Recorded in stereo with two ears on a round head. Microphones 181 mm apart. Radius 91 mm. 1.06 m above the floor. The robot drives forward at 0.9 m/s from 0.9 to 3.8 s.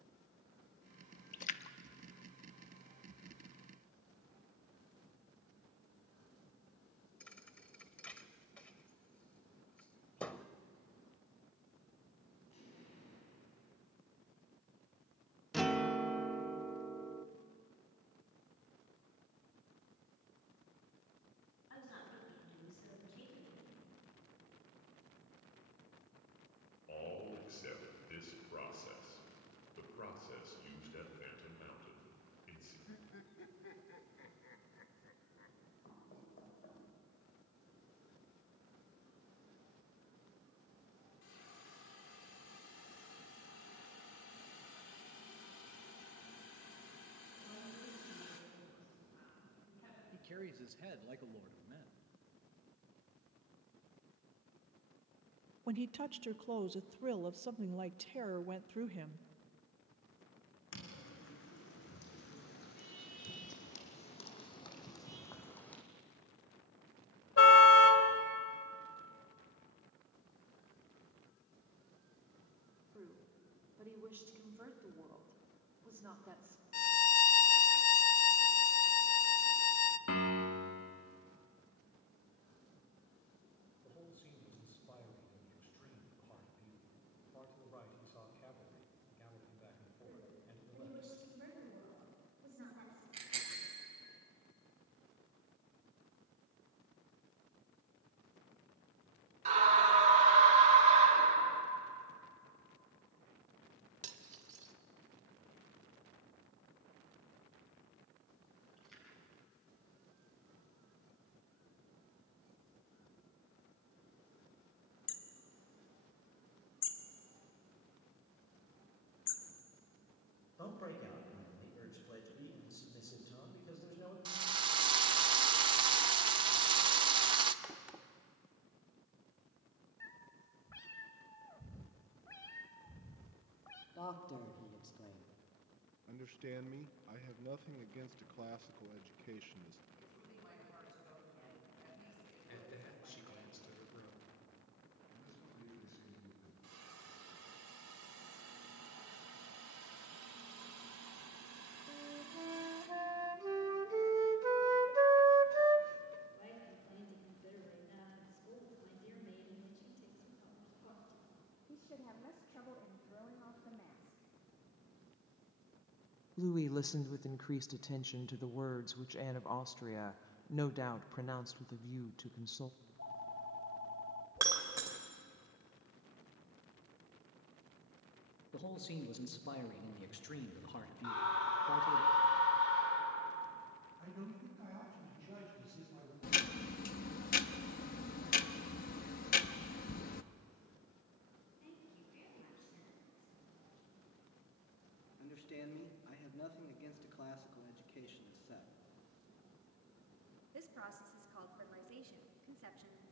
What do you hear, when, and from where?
1.3 s a splash: 45° left (ahead or behind), 0.6 m; by 3.5 s 10° left (ahead or behind), 2.5 m
7.2 s a thud: 5° left (ahead or behind), 0.9 m
12.5 s an explosion: 35° left (ahead or behind), 6 m
15.5 s a guitar: centre (ahead or behind), 1.3 m
21.7 s a woman speaking: 75° left (ahead or behind), 10 m
26.9 s a man speaking: 45° left (ahead or behind), 4.5 m
32.9 s laughter: 65° left (ahead or behind), 1.7 m
35.8 s knocking: 45° left (ahead or behind), 3.5 m
41.2 s a hiss: 65° left (ahead or behind), 3 m
47.4 s a woman speaking: 20° left (ahead or behind), 10 m
50.1 s a man speaking: 45° right (ahead or behind), 1.1 m
55.7 s a woman speaking: 30° right (ahead or behind), 0.6 m
60.7 s footsteps: 70° left (ahead or behind), 3.5 m; by 65.8 s 5° left (ahead or behind), 2.5 m
67.4 s a car horn: 65° left (ahead or behind), 2.5 m
72.9 s a woman speaking: 10° right (ahead or behind), 3 m
76.7 s a violin: 45° left (ahead or behind), 0.7 m
80.1 s a piano: 80° left, 2 m
83.8 s a man speaking: 10° left (ahead or behind), 5 m
90.0 s a woman speaking: 55° right (ahead or behind), 5.5 m
93.1 s a bicycle bell: 30° right (ahead or behind), 4 m
99.5 s a scream: 35° right (ahead or behind), 3 m
104.0 s cutlery clinking: 35° right (ahead or behind), 1.5 m
108.8 s a splash: centre (ahead or behind), 7 m
115.1 s hammering: 60° left (ahead or behind), 1.5 m
120.6 s a man speaking: 15° left (ahead or behind), 6 m
124.2 s a drill: 25° right (ahead or behind), 0.7 m
127.6 s a crack: 5° right (ahead or behind), 0.9 m
130.0 s a cat meowing: 15° left (ahead or behind), 1.0 m
133.9 s a man speaking: 25° left (ahead or behind), 1.9 m
136.1 s a man speaking: 40° right (ahead or behind), 0.7 m
140.0 s a woman speaking: 5° right (ahead or behind), 9.5 m
142.5 s a man speaking: 65° left (ahead or behind), 3 m
145.1 s a man speaking: 15° left (ahead or behind), 6 m
146.6 s a hiss: 85° right, 3 m
151.9 s a flute: 20° right (ahead or behind), 1.1 m
156.3 s a woman speaking: 40° left (ahead or behind), 4 m
161.7 s a woman speaking: 15° left (ahead or behind), 2.0 m
166.4 s a woman speaking: 20° left (ahead or behind), 0.6 m
172.8 s a phone ringing: 80° left, 1.0 m
174.4 s breaking glass: 15° right (ahead or behind), 2.5 m
178.5 s a man speaking: 55° left (ahead or behind), 1.7 m
181.0 s a scream: 80° left, 4.5 m
184.0 s a man speaking: 20° right (ahead or behind), 7.5 m
186.2 s ticking: 45° left (ahead or behind), 0.7 m
191.6 s a woman speaking: 40° left (ahead or behind), 10 m
195.2 s a man speaking: 55° left (ahead or behind), 2 m
200.5 s a woman speaking: 75° right (ahead or behind), 2.5 m